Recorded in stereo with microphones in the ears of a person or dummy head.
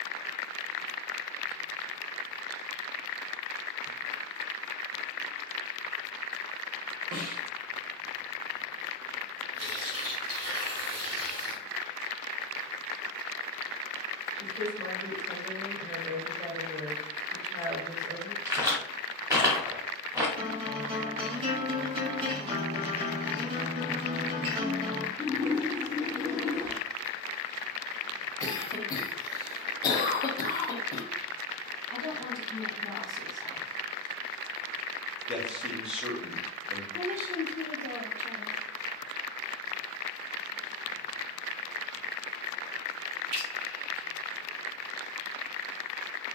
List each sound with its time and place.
7.1 s a snare drum: 45° right (ahead or behind), 1.5 m
9.6 s tearing paper: 80° right, 1.2 m
14.4 s a woman speaking: 30° right (ahead or behind), 1.3 m
18.4 s a crack: 15° right (ahead or behind), 1.1 m
20.4 s a guitar: 30° right (ahead or behind), 1.2 m
25.2 s a splash: 10° left (ahead or behind), 1.1 m
28.4 s a cough: 20° left (ahead or behind), 1.6 m
31.9 s a woman speaking: 5° right (ahead or behind), 2.0 m
35.3 s a man speaking: 5° right (ahead or behind), 1.5 m
36.9 s a woman speaking: 10° right (ahead or behind), 1.9 m
43.3 s dripping: 40° right (ahead or behind), 1.7 m